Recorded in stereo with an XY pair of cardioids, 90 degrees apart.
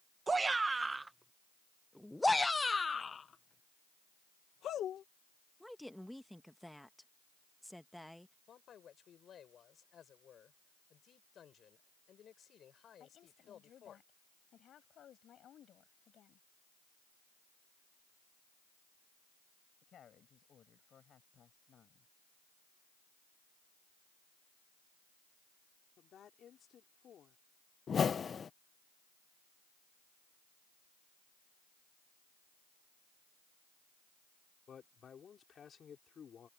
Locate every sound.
0.3 s a shout: 35° right; by 5.0 s 80° left
5.6 s a woman speaking: 5° left
8.5 s a man speaking: 65° left
13.0 s a woman speaking: 70° left
19.8 s a woman speaking: 60° left
26.0 s a woman speaking: 65° left
27.9 s a whoosh: 45° left
34.7 s a man speaking: 55° left